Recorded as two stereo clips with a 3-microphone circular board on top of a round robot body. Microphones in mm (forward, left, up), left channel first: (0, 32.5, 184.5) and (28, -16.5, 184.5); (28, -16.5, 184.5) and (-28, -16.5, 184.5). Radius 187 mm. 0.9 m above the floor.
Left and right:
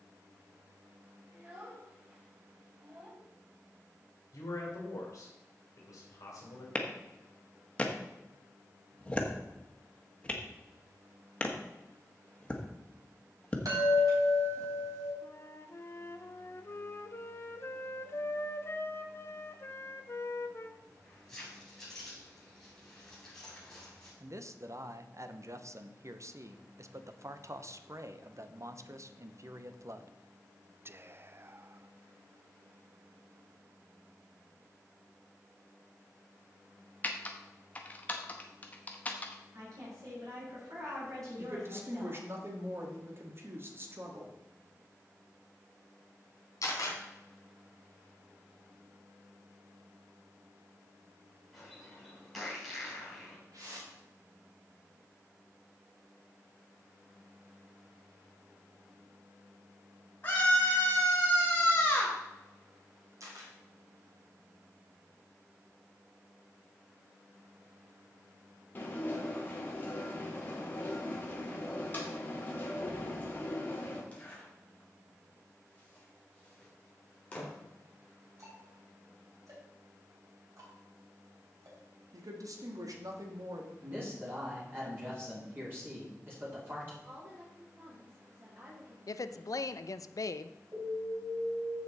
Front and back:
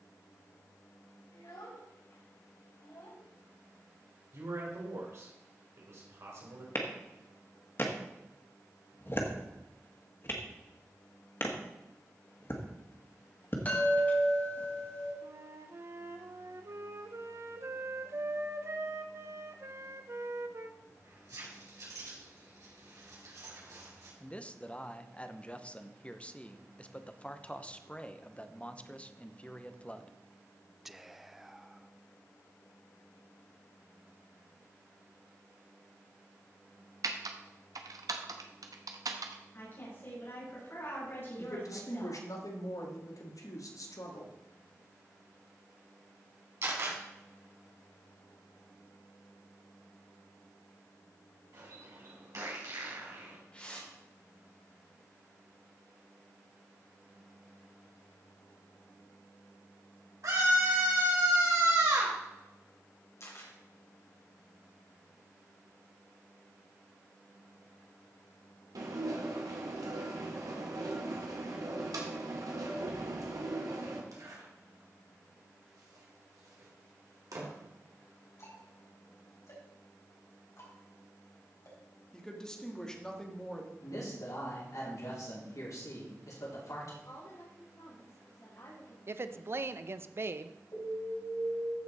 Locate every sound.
1.3 s a child speaking: straight ahead, 3 m; by 3.2 s 5° left, 4.5 m
4.3 s a man speaking: 145° left, 3.5 m
6.8 s a clap: 50° left, 1.3 m
13.7 s a chime: 60° right, 4 m
15.2 s a flute: 155° left, 1.0 m
20.8 s keys jangling: 160° right, 5 m
24.2 s a man speaking: 65° right, 1.0 m
30.9 s whispering: 95° right, 0.6 m
37.0 s typing on a keyboard: 175° right, 0.9 m
39.5 s a woman speaking: 45° right, 5.5 m
41.4 s a woman speaking: 15° right, 1.8 m
46.6 s a camera shutter: 140° left, 3.5 m
51.5 s a bird: 155° right, 4.5 m
53.5 s a whoosh: 70° right, 3 m
60.2 s a scream: straight behind, 4 m
63.2 s a camera shutter: 35° right, 3.5 m
68.8 s dishes clattering: straight behind, 2 m
74.1 s a zipper: 175° right, 2.5 m
78.4 s ticking: 30° right, 4 m
82.1 s a woman speaking: 80° right, 1.7 m
83.8 s a man speaking: 5° right, 3 m
87.0 s a woman speaking: 20° right, 4 m
89.1 s a woman speaking: 135° left, 0.5 m
90.7 s an alarm: 5° right, 4.5 m